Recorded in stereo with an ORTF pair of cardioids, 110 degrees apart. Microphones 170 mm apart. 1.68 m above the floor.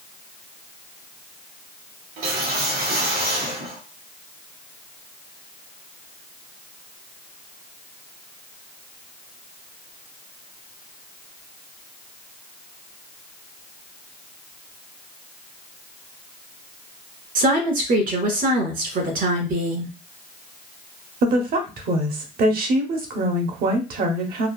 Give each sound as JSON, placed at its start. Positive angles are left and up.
{"t": 2.2, "sound": "a whoosh", "azimuth_deg": -55, "distance_m": 1.4}
{"t": 17.4, "sound": "a woman speaking", "azimuth_deg": -55, "distance_m": 1.7}
{"t": 21.2, "sound": "a woman speaking", "azimuth_deg": -60, "distance_m": 1.0}